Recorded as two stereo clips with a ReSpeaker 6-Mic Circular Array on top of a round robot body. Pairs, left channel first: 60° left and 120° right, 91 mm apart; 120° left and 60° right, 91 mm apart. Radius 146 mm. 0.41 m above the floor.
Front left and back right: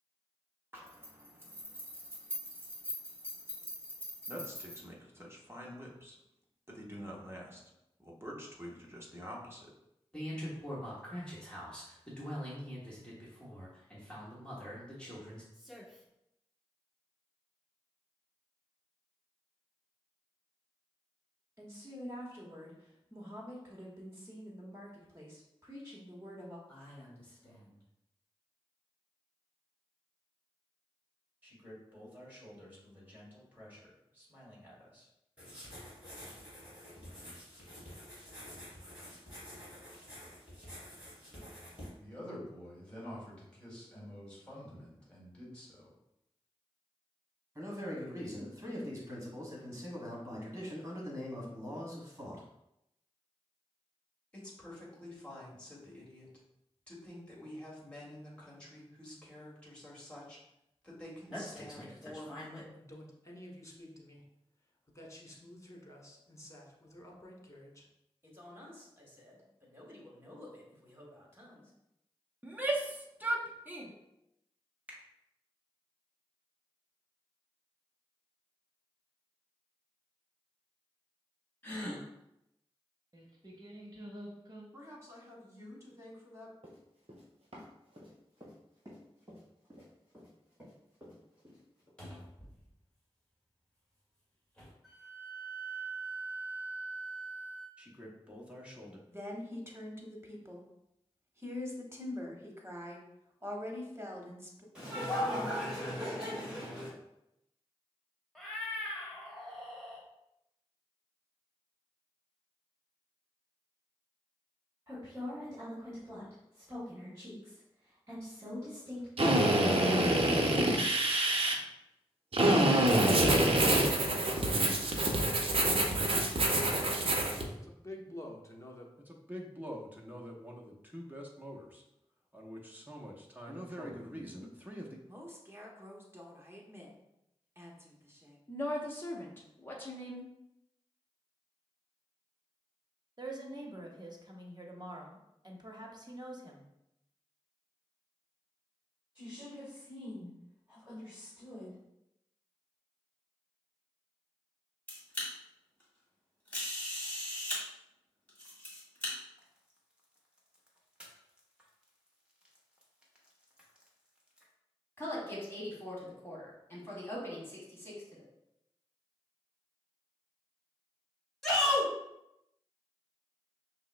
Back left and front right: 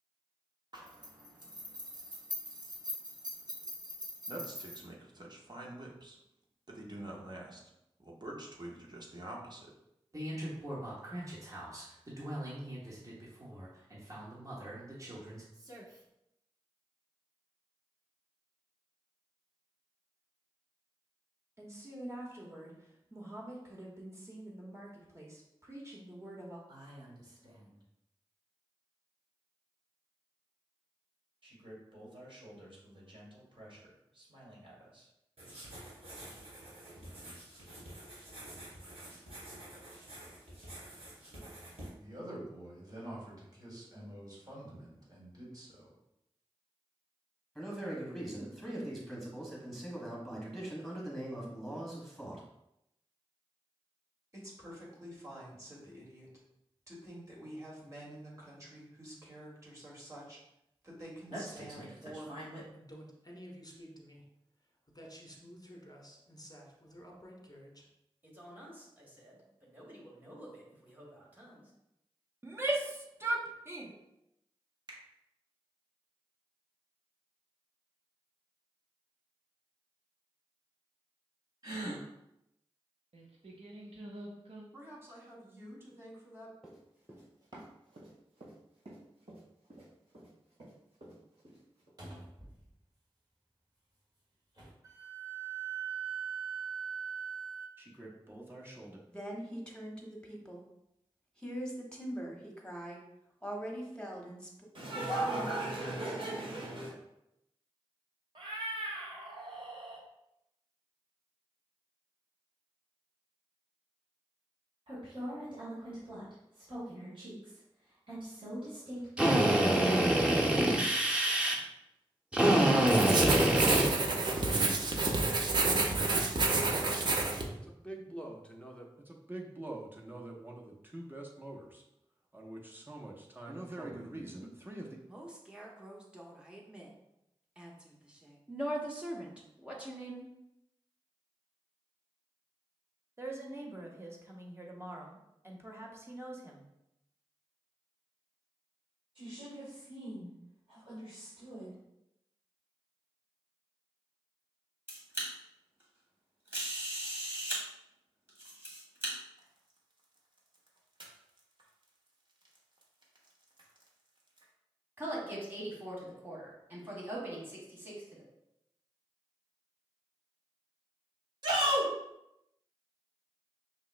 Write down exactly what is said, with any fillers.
Nutsticks make such fine whips, but they do not last, while birch twigs are just the opposite. They entered poor Bob Cratchit's house, the dwelling he had visited before, and found the mother and the children's serf. And soon afterward, Muhammad could have been seen in the marketplace preaching the word of Allah. I understand. She gripped both our shoulders with a gentle pressure, smiling at us. The other boy then offered to kiss M O's fundament and did so. For no very good reason, three of these principles have been singled out by tradition under the name of laws of thought. It's perfectly fine, said the idiot, to think that we have men in the country whose characters are such that they can That's stand for... Fine. Don't any of you speak to me. With that she smoothed her dress and sat with her upright carriage. It's on us, I said, but nobody will know of it if we hold our tongues. Mister P! It's beginning to look good. Perhaps I have you to thank for that. She gripped both our shoulders. Then he turned to the people. Here is the timber, he cried, already felled and split. Her pure and eloquent blood spoke in her cheeks, and so distinct. Big blow to know that it's a big blow to know that one of the two best motors on which so much time. For no very good reason, three of the most scarecrows don't, I admit, answered the Sheikh. Nor the servant. What's your name? There is a neighbor of his coming here tomorrow, and perhaps he knows him. You should have seen, have understood. Cullet gives eighty-four to the quarter, and for the opening, sixty-six to the...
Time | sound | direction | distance
0.7 | a zipper | 60° right | 1.1 m
4.3 | a man speaking | 65° right | 1.0 m
10.1 | a man speaking | 20° right | 1.3 m
15.5 | a woman speaking | 35° right | 1.7 m
21.6 | a woman speaking | 85° right | 1.2 m
26.7 | a man speaking | 20° right | 2.5 m
31.4 | a man speaking | 50° right | 1.9 m
35.4 | writing | 45° right | 2 m
42.0 | a man speaking | 20° right | 2.0 m
47.5 | a man speaking | 155° right | 1.5 m
54.3 | a woman speaking | 15° right | 1.7 m
61.3 | a man speaking | 40° right | 2 m
62.7 | a man speaking | 100° left | 1.1 m
68.2 | a man speaking | 105° right | 1.5 m
72.4 | a shout | 75° right | 0.8 m
74.9 | a finger snap | 50° right | 1.0 m
81.6 | a gasp | 15° right | 2 m
83.1 | singing | 70° right | 0.7 m
84.7 | a woman speaking | 100° right | 1.6 m
86.6 | running footsteps | 155° right | 0.9 m
92.0 | a cupboard door | 20° right | 1.6 m
94.8 | a flute | 35° right | 1.4 m
97.8 | a man speaking | 65° right | 1.1 m
99.1 | a woman speaking | 165° right | 1.0 m
104.8 | laughter | 40° right | 2 m
108.3 | a cat meowing | 25° right | 0.8 m
114.9 | a woman speaking | 65° right | 1.8 m
119.2 | a drill | 140° right | 0.6 m
122.9 | writing | 100° right | 0.5 m
127.5 | a man speaking | 50° left | 0.9 m
129.0 | a man speaking | 85° right | 0.9 m
133.5 | a man speaking | 75° right | 0.9 m
135.1 | a woman speaking | 125° right | 1.0 m
138.5 | a woman speaking | 10° left | 0.9 m
143.2 | a woman speaking | 110° right | 1.0 m
149.2 | a woman speaking | 45° right | 2.0 m
154.9 | a camera shutter | 10° right | 1.9 m
159.4 | frying | 40° right | 1.0 m
165.0 | a woman speaking | straight ahead | 1.6 m
171.4 | a shout | 25° right | 1.7 m